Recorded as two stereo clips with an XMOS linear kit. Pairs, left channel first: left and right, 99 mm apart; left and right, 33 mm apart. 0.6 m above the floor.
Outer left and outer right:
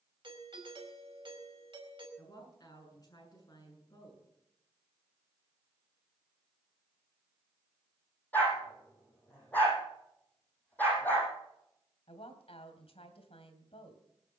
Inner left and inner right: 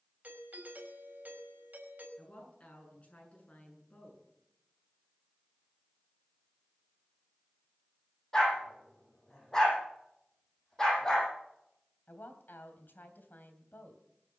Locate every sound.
0.2 s a doorbell: 55° right (ahead or behind), 4.5 m
2.2 s a woman speaking: 40° left (ahead or behind), 7.5 m
8.3 s a dog barking: 20° left (ahead or behind), 7.5 m
12.1 s a woman speaking: 80° left, 3 m